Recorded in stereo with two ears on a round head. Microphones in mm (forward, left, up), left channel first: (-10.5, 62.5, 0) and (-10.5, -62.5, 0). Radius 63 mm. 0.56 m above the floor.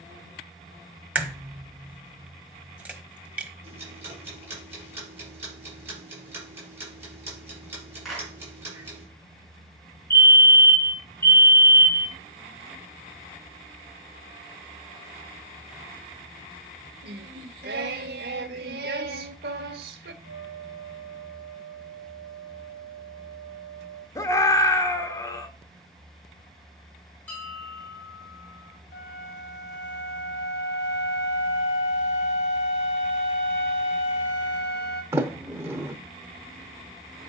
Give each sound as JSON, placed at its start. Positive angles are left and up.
{"t": 1.1, "sound": "a crack", "side_deg": -10, "distance_m": 1.1}
{"t": 3.6, "sound": "ticking", "side_deg": -15, "distance_m": 5.5}
{"t": 8.1, "sound": "a clap", "side_deg": 0, "distance_m": 5.5}
{"t": 10.1, "sound": "a fire alarm", "side_deg": 15, "distance_m": 2.0}
{"t": 17.0, "sound": "singing", "side_deg": -70, "distance_m": 1.1}
{"t": 20.2, "sound": "a flute", "side_deg": -20, "distance_m": 7.0}
{"t": 24.1, "sound": "a scream", "side_deg": 20, "distance_m": 1.3}
{"t": 27.3, "sound": "a bell", "side_deg": 15, "distance_m": 4.5}
{"t": 28.9, "sound": "a flute", "side_deg": 65, "distance_m": 1.7}
{"t": 35.1, "sound": "a sliding door", "side_deg": -15, "distance_m": 0.8}